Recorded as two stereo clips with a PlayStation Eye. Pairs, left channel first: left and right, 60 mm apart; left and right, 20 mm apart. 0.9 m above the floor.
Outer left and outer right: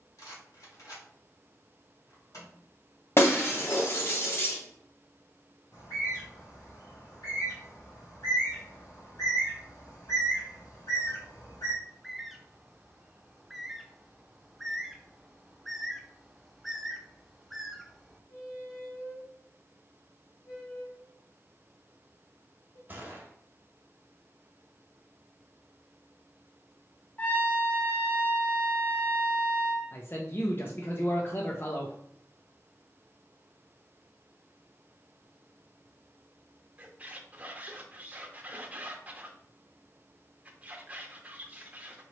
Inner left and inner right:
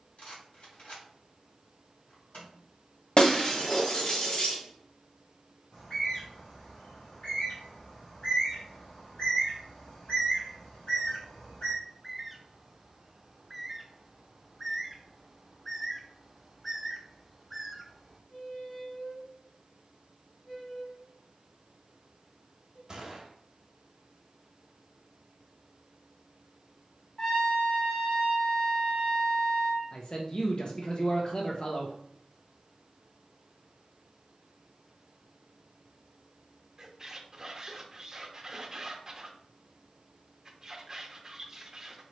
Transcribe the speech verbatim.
I said you just because you are a clever fellow.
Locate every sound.
0.2 s a rattle: 80° left, 2.0 m
3.2 s breaking glass: 45° left (ahead or behind), 1.2 m
5.7 s a bird: 85° left, 2.0 m
11.8 s a bird: 5° right (ahead or behind), 0.5 m
18.3 s a squeak: 40° left (ahead or behind), 1.8 m
22.9 s a gunshot: 35° right (ahead or behind), 1.0 m
27.2 s a trumpet: 30° left (ahead or behind), 1.1 m
29.9 s a man speaking: 40° left (ahead or behind), 0.5 m
36.8 s a squeak: 25° right (ahead or behind), 0.6 m